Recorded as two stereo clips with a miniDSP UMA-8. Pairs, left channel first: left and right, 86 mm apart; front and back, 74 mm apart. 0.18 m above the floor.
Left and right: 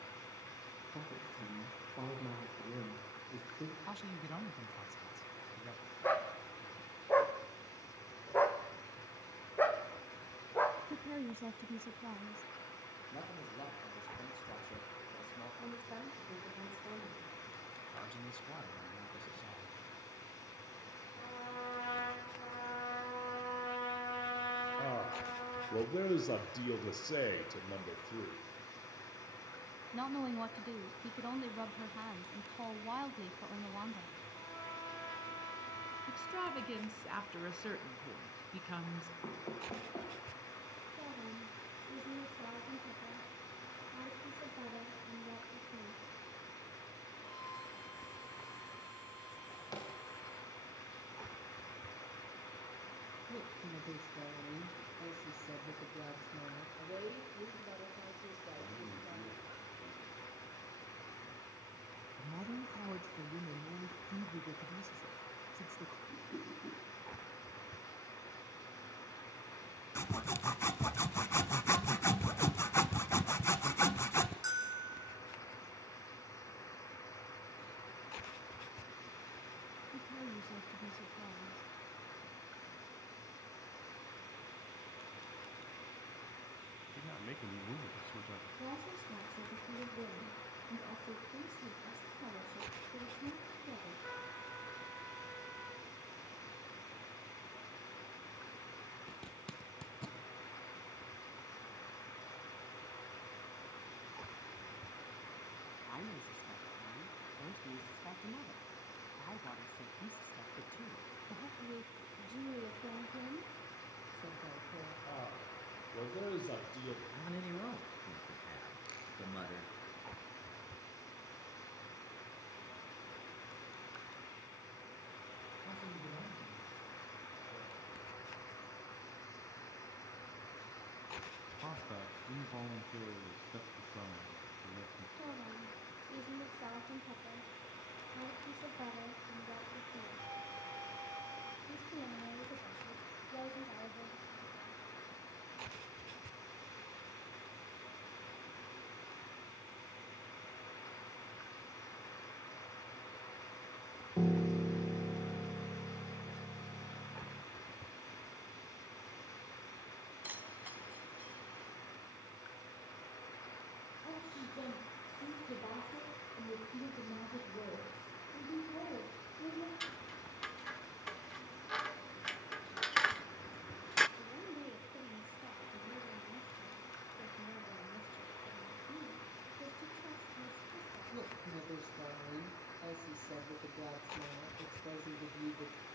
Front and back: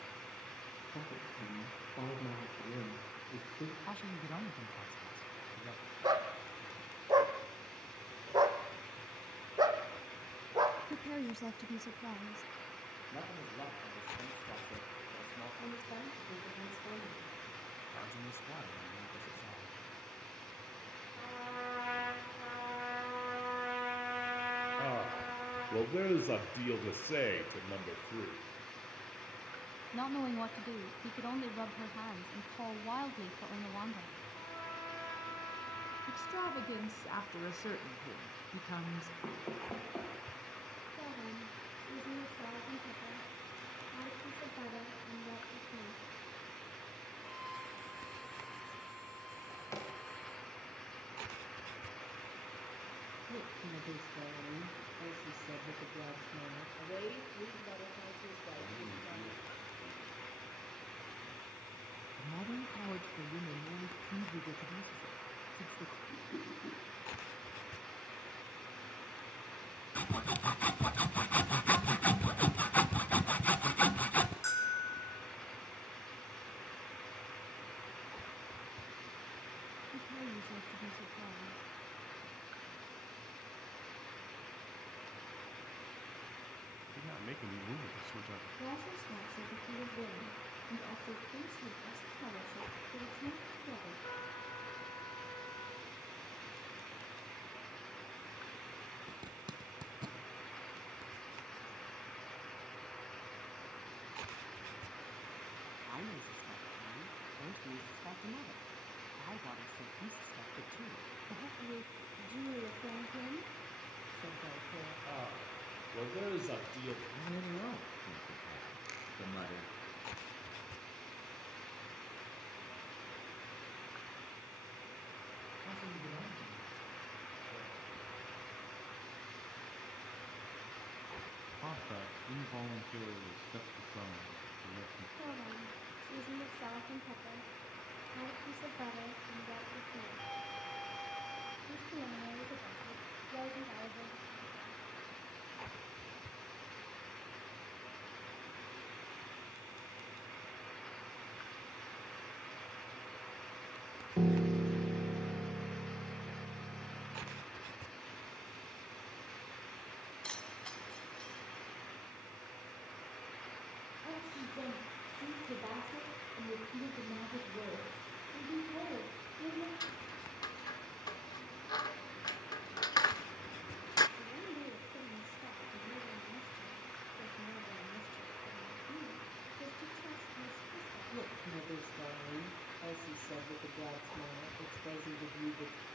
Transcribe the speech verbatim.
Okay, um, five miles in, it could. How shall you get on with them, Constance? You have Prepare yourself to be surprised. Nothing is left on this trench structure but a small point of sand to prove the fence permanent. Marginless water on the opposite side. Ah, well, there's a deal to say to number three. Not knowing what to do, he could only rub her hand and call wildly for Oonawanda. Extravagance, after a certain point, becomes... Seven. Using the salt and pepper. Add a piece of butter and wet with milk. Thanks, my big darling, Elsie said with a broad smile. Away flew the butterfly to his wife, Miss Clark. The modern college for women will always prove your wicked necessary, since the... Prepare yourself to be surprised. Did not make any move of the sort of... Walter Scott said that he was willing, and offered Prince her best fellowship to return together. I may suspect one, First may suspect another. Bywater said he suspected two. With Julia Franklin? Said Belcourt. Ah, well, there's a deal. I love point of hand, he muttered. How shall you get on with them? Hofstad involuntarily stepped aside to let him... Seven. Season with salt and pepper. Add a piece of butter and wet with milk. Each preliminary is a dessert. Rose and Oliver the consequence. Elsie jumped, seized the basket, and repeated the magic words. And behold, in the... One way of putting a stop to murdering mischief, if murdering mischief could not be, was to test Miss Crystal. Look, my base darling, Elsie said with a broad smile, exposing the view that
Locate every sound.
0.9 s a man speaking: 10° left, 5.5 m
3.9 s a man speaking: 5° right, 1.4 m
6.0 s a dog barking: 155° left, 2.5 m
10.9 s a woman speaking: 80° right, 1.1 m
13.1 s a man speaking: 65° left, 5.5 m
15.6 s a woman speaking: 15° right, 7.5 m
17.9 s a man speaking: 20° left, 1.3 m
21.2 s a trumpet: 80° left, 10 m
24.8 s a man speaking: 60° left, 3 m
29.9 s a woman speaking: 40° right, 1.1 m
34.3 s a trumpet: 45° left, 9.5 m
36.1 s a woman speaking: 10° right, 1.7 m
39.2 s knocking: 60° left, 8 m
40.9 s a woman speaking: 55° right, 8 m
47.2 s a violin: 90° left, 9.5 m
49.3 s a drawer: 50° left, 9.5 m
53.3 s a woman speaking: 170° right, 2.5 m
56.8 s a woman speaking: 55° right, 5 m
58.5 s a man speaking: 15° right, 9 m
62.2 s a woman speaking: 55° right, 1.3 m
66.1 s a whoosh: 25° left, 2.5 m
70.0 s sawing: 55° left, 1.0 m
74.4 s a bell: 45° right, 5 m
79.9 s a woman speaking: 160° left, 1.4 m
86.9 s a man speaking: 100° left, 1.3 m
88.6 s a woman speaking: 50° right, 5.5 m
94.0 s a trumpet: 10° left, 2.5 m
99.1 s a zipper: 170° left, 1.4 m
105.9 s a woman speaking: 140° left, 1.5 m
111.6 s a woman speaking: 110° right, 2.5 m
115.0 s a man speaking: 100° left, 5.5 m
117.1 s a man speaking: 25° left, 3 m
118.8 s a finger snap: 85° left, 8 m
125.7 s a man speaking: 90° left, 8 m
131.6 s a man speaking: 125° right, 1.4 m
135.2 s a woman speaking: 120° right, 5.5 m
140.2 s a violin: 85° right, 1.1 m
141.7 s a woman speaking: 110° left, 4.5 m
154.2 s a piano: 170° left, 0.5 m
160.2 s keys jangling: 60° right, 0.7 m
164.0 s a woman speaking: 100° left, 9.5 m
169.8 s scissors: 5° left, 0.6 m
174.2 s a woman speaking: 20° right, 6 m
181.1 s a woman speaking: 65° right, 5 m